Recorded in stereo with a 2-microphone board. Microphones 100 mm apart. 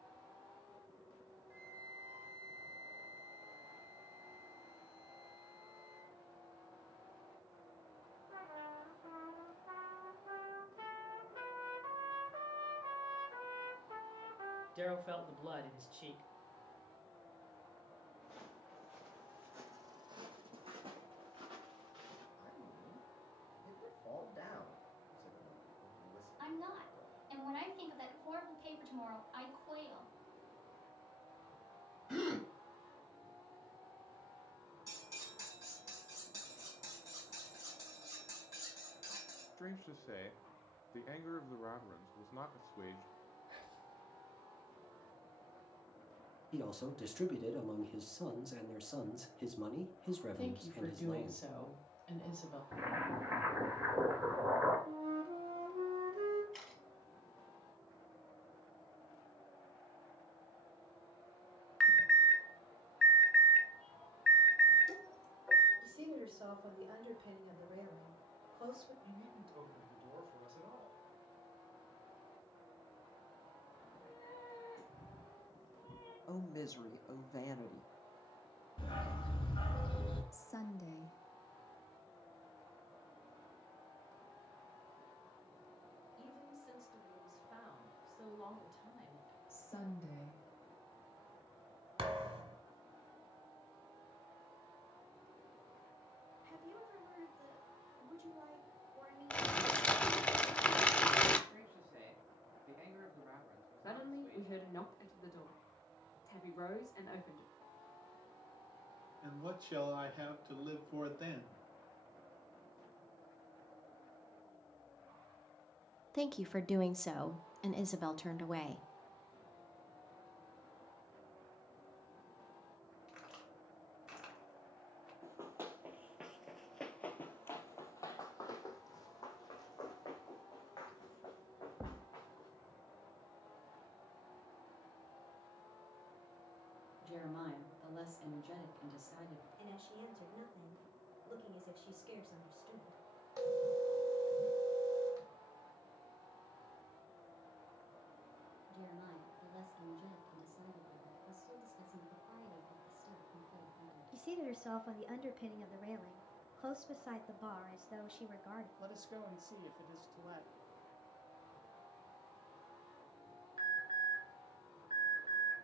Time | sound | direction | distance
1.5 | a flute | 20° right (ahead or behind) | 1.3 m
8.3 | a trumpet | 50° right (ahead or behind) | 1.8 m
14.8 | a man speaking | 10° right (ahead or behind) | 1.2 m
18.2 | footsteps | 5° left (ahead or behind) | 3 m
22.4 | a man speaking | 30° left (ahead or behind) | 3.5 m
26.4 | a woman speaking | 60° right (ahead or behind) | 4 m
32.1 | a gasp | centre (ahead or behind) | 3 m
34.9 | cutlery clinking | 35° right (ahead or behind) | 3.5 m
39.6 | a man speaking | 30° left (ahead or behind) | 0.6 m
43.5 | whispering | 55° right (ahead or behind) | 1.2 m
46.5 | a man speaking | 5° right (ahead or behind) | 1.5 m
50.4 | a woman speaking | 10° left (ahead or behind) | 2.5 m
52.7 | boiling | 20° right (ahead or behind) | 2.5 m
54.9 | a flute | 60° right (ahead or behind) | 1.5 m
56.5 | a camera shutter | centre (ahead or behind) | 4 m
61.8 | an alarm | 5° left (ahead or behind) | 1.6 m
65.8 | a woman speaking | 65° right (ahead or behind) | 2.5 m
69.0 | a man speaking | 65° right (ahead or behind) | 2 m
73.8 | a cat meowing | 40° left (ahead or behind) | 3 m
76.3 | a woman speaking | 35° left (ahead or behind) | 0.6 m
78.8 | a dog barking | 60° left (ahead or behind) | 1.7 m
80.3 | a woman speaking | 30° left (ahead or behind) | 0.5 m
86.2 | a woman speaking | centre (ahead or behind) | 3.5 m
89.5 | a woman speaking | 25° left (ahead or behind) | 3.5 m
92.0 | a thud | 70° right (ahead or behind) | 1.4 m
96.4 | a woman speaking | 30° right (ahead or behind) | 2 m
99.3 | crumpling | 15° left (ahead or behind) | 0.8 m
101.5 | a man speaking | 20° right (ahead or behind) | 1.7 m
103.8 | a woman speaking | 35° left (ahead or behind) | 1.2 m
109.2 | a man speaking | 45° right (ahead or behind) | 1.6 m
116.1 | a woman speaking | 5° left (ahead or behind) | 0.5 m
123.1 | a crack | 10° right (ahead or behind) | 2 m
125.2 | running footsteps | 30° right (ahead or behind) | 1.0 m
131.8 | a thud | 20° right (ahead or behind) | 0.5 m
137.0 | a woman speaking | 5° right (ahead or behind) | 2 m
139.6 | a woman speaking | 65° right (ahead or behind) | 2.0 m
143.4 | a phone ringing | 35° right (ahead or behind) | 2.5 m
148.7 | a woman speaking | 70° right (ahead or behind) | 2 m
154.1 | a woman speaking | 10° right (ahead or behind) | 0.9 m
158.8 | a man speaking | 40° right (ahead or behind) | 0.9 m
163.6 | an alarm | 55° right (ahead or behind) | 2.5 m